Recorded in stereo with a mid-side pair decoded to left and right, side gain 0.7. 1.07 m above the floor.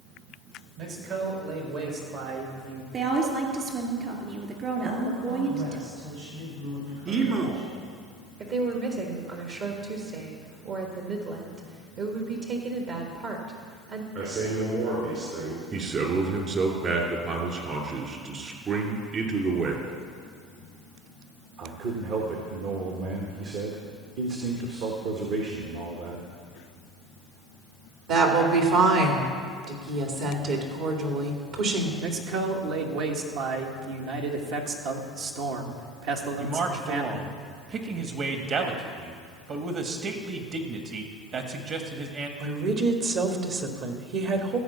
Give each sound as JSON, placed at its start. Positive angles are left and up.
{"t": 0.8, "sound": "a man speaking", "azimuth_deg": -60, "distance_m": 4.0}
{"t": 2.9, "sound": "a woman speaking", "azimuth_deg": -40, "distance_m": 2.5}
{"t": 4.8, "sound": "a woman speaking", "azimuth_deg": -65, "distance_m": 5.0}
{"t": 7.0, "sound": "a man speaking", "azimuth_deg": -45, "distance_m": 2.5}
{"t": 8.4, "sound": "a woman speaking", "azimuth_deg": -55, "distance_m": 1.6}
{"t": 14.2, "sound": "a man speaking", "azimuth_deg": -50, "distance_m": 4.0}
{"t": 15.7, "sound": "a man speaking", "azimuth_deg": -40, "distance_m": 2.5}
{"t": 21.6, "sound": "a man speaking", "azimuth_deg": -60, "distance_m": 1.5}
{"t": 28.1, "sound": "a woman speaking", "azimuth_deg": -60, "distance_m": 2.0}
{"t": 32.0, "sound": "a man speaking", "azimuth_deg": -70, "distance_m": 1.6}
{"t": 36.4, "sound": "a man speaking", "azimuth_deg": -45, "distance_m": 1.7}
{"t": 42.4, "sound": "a woman speaking", "azimuth_deg": -50, "distance_m": 1.5}